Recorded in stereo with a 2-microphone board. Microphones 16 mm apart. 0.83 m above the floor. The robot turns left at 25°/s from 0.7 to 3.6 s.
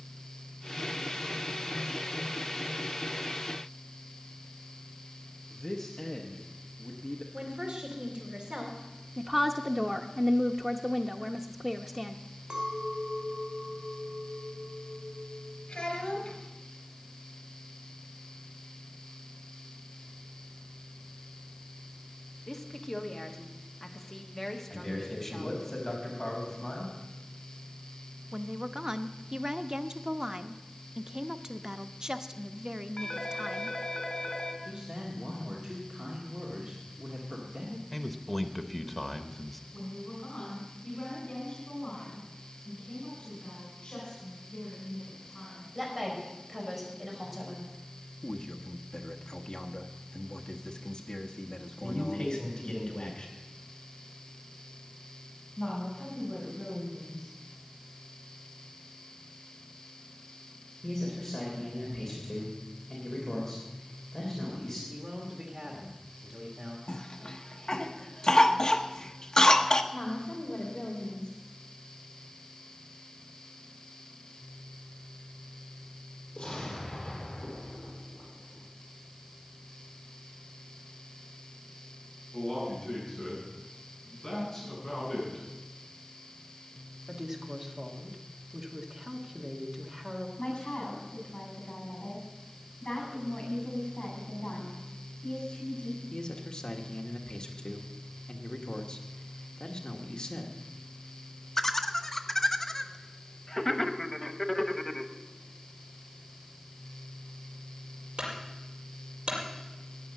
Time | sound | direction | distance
5.5 | a man speaking | 30° left (ahead or behind) | 1.0 m
7.3 | a woman speaking | 70° right (ahead or behind) | 2 m
9.2 | a woman speaking | 15° right (ahead or behind) | 0.6 m
12.5 | a clink | 80° right | 3 m
15.7 | a child speaking | 90° left | 3 m
22.5 | a woman speaking | 15° left (ahead or behind) | 1.5 m
24.7 | a man speaking | 20° left (ahead or behind) | 4.5 m
28.3 | a woman speaking | 40° right (ahead or behind) | 0.7 m
33.0 | a phone ringing | 80° left | 3 m
34.6 | a man speaking | 55° right (ahead or behind) | 2 m
37.9 | a man speaking | 5° left (ahead or behind) | 0.8 m
39.7 | a woman speaking | 75° left (ahead or behind) | 4 m
45.8 | a woman speaking | 10° right (ahead or behind) | 5 m
48.2 | a man speaking | 50° left (ahead or behind) | 1.2 m
51.8 | a man speaking | 60° left (ahead or behind) | 4 m
55.6 | a woman speaking | 10° left (ahead or behind) | 4.5 m
60.8 | a man speaking | 20° left (ahead or behind) | 3.5 m
64.9 | a man speaking | 55° right (ahead or behind) | 1.6 m
66.9 | a cough | 40° left (ahead or behind) | 0.9 m
69.9 | a woman speaking | 55° left (ahead or behind) | 2.5 m
76.3 | an explosion | 55° left (ahead or behind) | 5.5 m
82.3 | a man speaking | 15° left (ahead or behind) | 7.5 m
87.1 | a woman speaking | 30° right (ahead or behind) | 2.0 m
90.4 | a woman speaking | 70° left (ahead or behind) | 7.5 m
96.1 | a man speaking | 50° left (ahead or behind) | 1.4 m
101.6 | laughter | 20° left (ahead or behind) | 1.0 m
108.2 | a clunk | 85° right | 5.5 m